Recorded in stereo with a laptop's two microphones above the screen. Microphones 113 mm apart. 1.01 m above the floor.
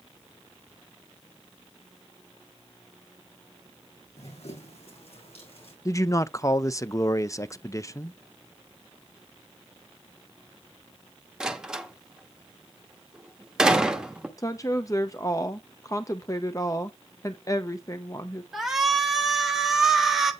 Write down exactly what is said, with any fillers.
Did you not call this a glorious expedition? Sancho observed all, contemplated all, and everything won his...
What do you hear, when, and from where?
4.2 s running footsteps: 70° left (ahead or behind), 4 m; by 5.8 s 60° left (ahead or behind), 4 m
5.8 s a man speaking: 30° left (ahead or behind), 0.6 m
11.4 s a door slam: 5° right (ahead or behind), 1.0 m
14.4 s a woman speaking: 30° left (ahead or behind), 0.6 m
18.5 s a shout: centre (ahead or behind), 1.8 m